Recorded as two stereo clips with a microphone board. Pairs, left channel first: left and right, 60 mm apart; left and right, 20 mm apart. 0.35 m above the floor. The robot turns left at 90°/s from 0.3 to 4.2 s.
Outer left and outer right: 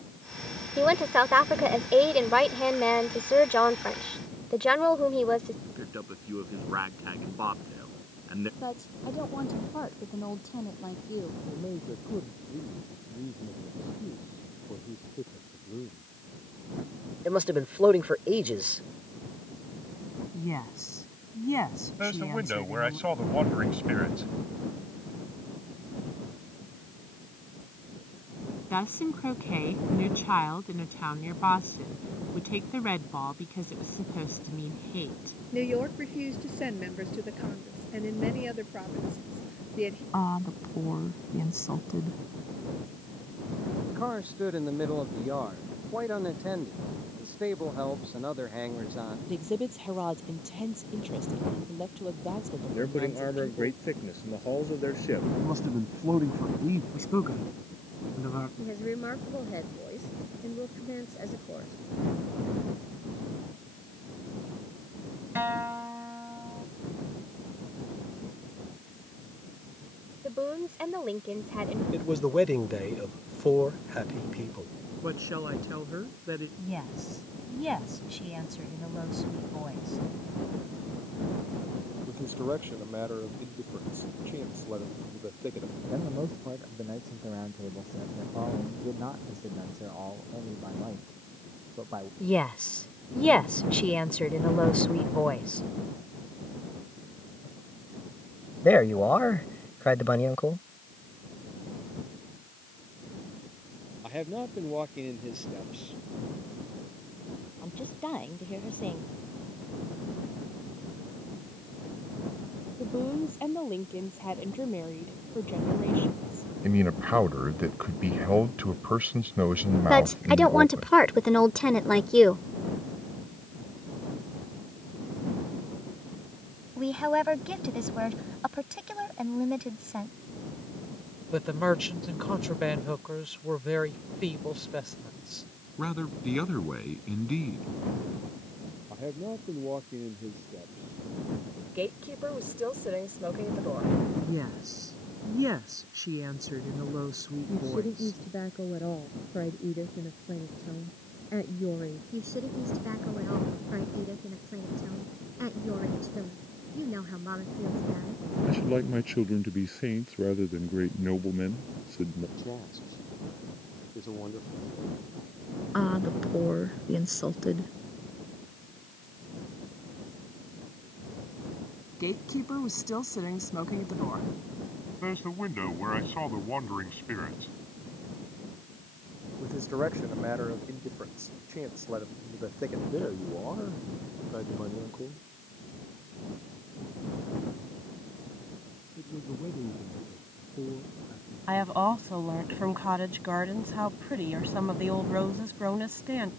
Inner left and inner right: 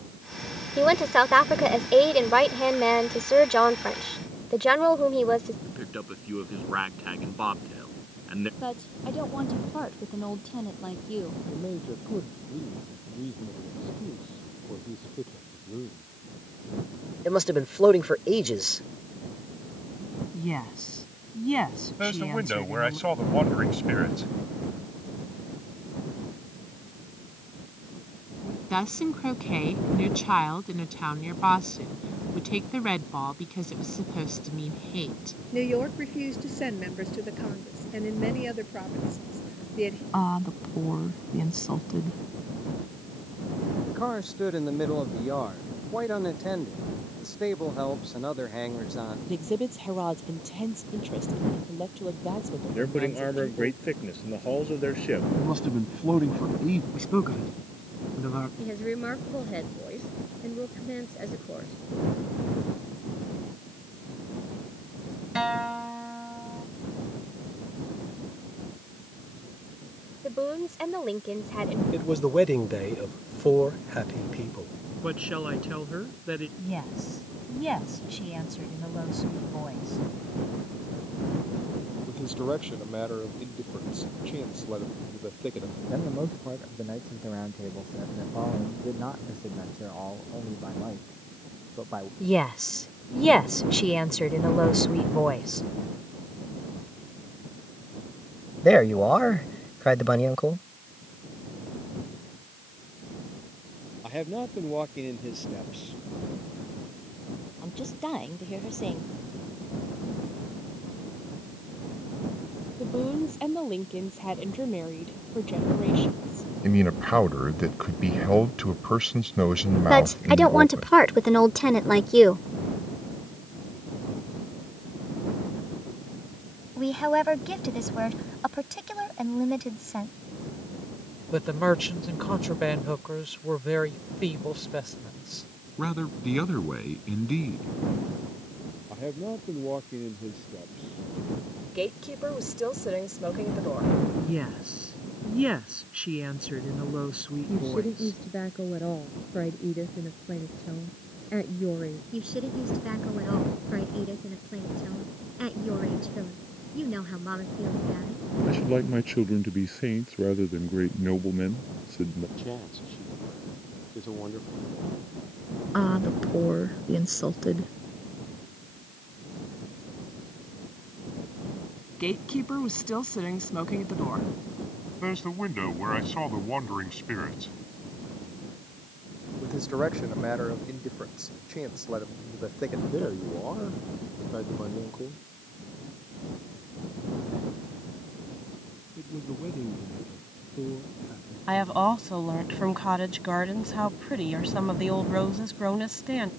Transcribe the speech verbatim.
He went to South Africa as aide and right-hand man to Sir John French, the general whom he was to... Picked up a few of his ragtag and bobtail, and the... But I don't want to part with an old tenant like you. The Major could plead reasonable excuse for his fit of the room. It must have been floating for ages. Yes. Yes. There's the window where I saw the wandering spirits. Thus in croquet, a new child in a town near Boston would take the red ball because it was supposed to mean hate. New York refused to send members to the Congress, and in many other provinces. The ah, the poor, the insulted. The car stood in the middle of the yard, quite unattended. The stable helps and other hangers-on. It exhibits Herod's intense interest in the intellectual advancement of They're putting armor of great thickness in the hulls of their ship. It must have been floating for ages. We spoke of it. He has a remarkable head voice and will commence as a chorus. The Boones and the Lincolns had... It was the wedding day of four happy people. What shall I tell her? That it... Yes, yes, she answered in a low, sweet voice. With his direction a matter of indifference, chance led him into the thicket. Then the most part of the Knights of the Round Table said that following did not misadventure all only by might, but by... Yes, yes, she answered in a low, sweet voice. There you are, cried the bunny uncle. I have not been walking in his steps. I'm just dying to hear her sing. The Boones and the Lincolns had intermarried for generations. I mean a powder that could be held to a person's nose and mouth. But I don't want to part with an old tenant like you. We, however, give to this word a particular and limited sense. But the merchants and contraband hookers were very feeble specimens. Rather the other way, indeed. I have not been walking in his steps. Gatekeeper was still sitting smoking at the door. Yes, yes, she answered in a low, sweet you voice. You shouldn't use tobacco at all, cried Edith in a plaintive tone. At your age. You shouldn't use tobacco at all, cried Edith in a plaintive tone. At your age, Philip. You know how Mama feels about it. I should like my children to be saints rather than great noblemen, said the chance. She is a wonderful woman. Ah, the poor, the insulted. Gatekeeper was still sitting smoking at the door. There's the window where I saw the wandering spirits. With his direction a matter of indifference, chance led him into the thicket. There you are, cried the bunny uncle. It was the wedding day of four happy. I have also learnt from cottage gardens how pretty are some of the old roses grown as stand.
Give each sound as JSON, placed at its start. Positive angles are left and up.
{"t": 0.8, "sound": "a woman speaking", "azimuth_deg": -25}
{"t": 5.7, "sound": "a man speaking", "side_deg": -60}
{"t": 8.6, "sound": "a woman speaking", "side_deg": 65}
{"t": 11.5, "sound": "a man speaking", "side_deg": 65}
{"t": 17.2, "sound": "a man speaking", "side_deg": -25}
{"t": 20.3, "sound": "a woman speaking", "side_deg": 55}
{"t": 22.0, "sound": "a man speaking", "side_deg": -20}
{"t": 28.7, "sound": "a woman speaking", "side_deg": 35}
{"t": 35.5, "sound": "a woman speaking", "side_deg": -20}
{"t": 40.1, "sound": "a woman speaking", "side_deg": 50}
{"t": 43.9, "sound": "a man speaking", "side_deg": -25}
{"t": 49.3, "sound": "a woman speaking", "side_deg": -10}
{"t": 52.8, "sound": "a man speaking", "side_deg": 70}
{"t": 55.4, "sound": "a man speaking", "side_deg": -60}
{"t": 56.9, "sound": "a man speaking", "side_deg": 50}
{"t": 58.6, "sound": "a woman speaking", "side_deg": 60}
{"t": 65.3, "sound": "a guitar", "side_deg": -40}
{"t": 70.2, "sound": "a woman speaking", "side_deg": -25}
{"t": 71.9, "sound": "a man speaking", "side_deg": 5}
{"t": 75.0, "sound": "a woman speaking", "side_deg": -65}
{"t": 76.6, "sound": "a woman speaking", "side_deg": -5}
{"t": 82.1, "sound": "a man speaking", "side_deg": -40}
{"t": 85.9, "sound": "a man speaking", "side_deg": -80}
{"t": 92.2, "sound": "a woman speaking", "side_deg": 20}
{"t": 98.6, "sound": "a man speaking", "side_deg": 30}
{"t": 104.0, "sound": "a man speaking", "side_deg": -10}
{"t": 107.6, "sound": "a woman speaking", "side_deg": 25}
{"t": 112.8, "sound": "a woman speaking", "side_deg": 35}
{"t": 116.6, "sound": "a man speaking", "side_deg": -30}
{"t": 119.9, "sound": "a woman speaking", "side_deg": 15}
{"t": 126.8, "sound": "a woman speaking", "side_deg": -15}
{"t": 131.3, "sound": "a man speaking", "side_deg": -5}
{"t": 135.8, "sound": "a man speaking", "side_deg": 10}
{"t": 138.9, "sound": "a man speaking", "side_deg": -45}
{"t": 141.8, "sound": "a woman speaking", "side_deg": -30}
{"t": 144.2, "sound": "a woman speaking", "side_deg": -75}
{"t": 147.5, "sound": "a woman speaking", "side_deg": 65}
{"t": 152.1, "sound": "a woman speaking", "side_deg": -55}
{"t": 158.5, "sound": "a man speaking", "side_deg": -5}
{"t": 162.4, "sound": "a man speaking", "side_deg": 80}
{"t": 165.7, "sound": "a woman speaking", "side_deg": 0}
{"t": 172.0, "sound": "a woman speaking", "side_deg": 70}
{"t": 175.0, "sound": "a man speaking", "side_deg": 35}
{"t": 179.4, "sound": "a man speaking", "side_deg": -45}
{"t": 182.9, "sound": "a man speaking", "side_deg": 15}
{"t": 189.0, "sound": "a man speaking", "side_deg": 60}
{"t": 191.5, "sound": "a woman speaking", "side_deg": -40}